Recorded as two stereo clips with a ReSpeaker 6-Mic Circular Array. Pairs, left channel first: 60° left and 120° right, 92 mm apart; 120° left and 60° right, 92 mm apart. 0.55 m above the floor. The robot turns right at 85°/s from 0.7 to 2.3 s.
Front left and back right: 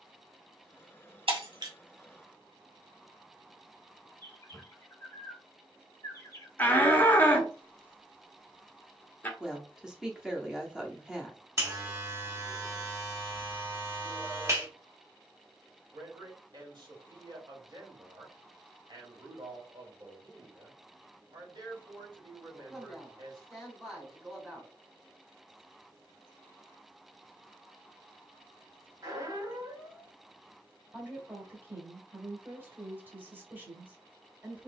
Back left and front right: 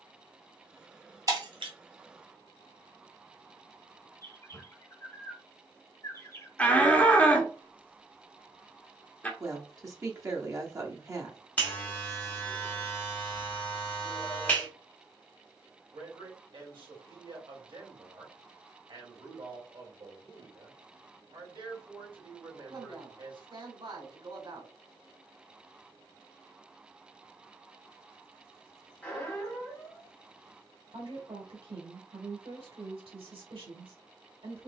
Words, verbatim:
Well, to speak fairly, I thought you had. Frederick and Sophia of Denmark and Rudolph of Bohemia are therefore to be remembered as... Stand by to go about. Andre thought the king, having first raised his suspicions, and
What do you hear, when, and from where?
1.3 s breaking glass: 115° right, 1.5 m; by 1.7 s 75° right, 1.5 m
4.2 s a bird: 90° left, 0.9 m
6.6 s a shout: 80° left, 0.9 m
9.4 s a woman speaking: 45° right, 1.1 m
11.6 s a buzzer: 170° right, 1.4 m
15.9 s a man speaking: 85° right, 2.5 m
22.6 s a man speaking: 30° right, 1.9 m
29.0 s a squeak: 165° right, 1.4 m
30.9 s a woman speaking: 50° right, 2.5 m